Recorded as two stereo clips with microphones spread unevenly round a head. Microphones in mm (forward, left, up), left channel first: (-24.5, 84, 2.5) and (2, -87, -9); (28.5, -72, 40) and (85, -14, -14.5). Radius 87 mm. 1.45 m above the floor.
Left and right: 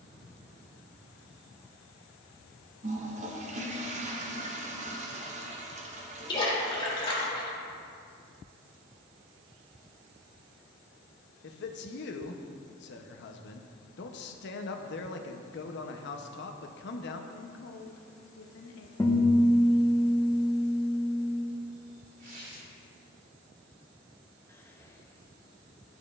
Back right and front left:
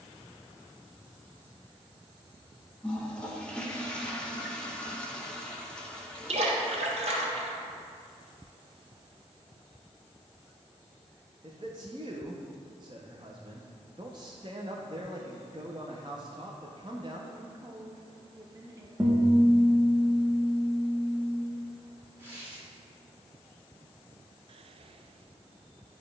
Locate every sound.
2.8 s a toilet flushing: 115° right, 0.8 m
6.3 s a splash: 35° left, 1.6 m
11.4 s a man speaking: 115° left, 0.7 m
17.3 s a woman speaking: 90° left, 0.8 m
19.0 s a guitar: 155° left, 0.9 m
22.2 s tearing paper: 35° right, 2.5 m
24.5 s whispering: 20° left, 0.6 m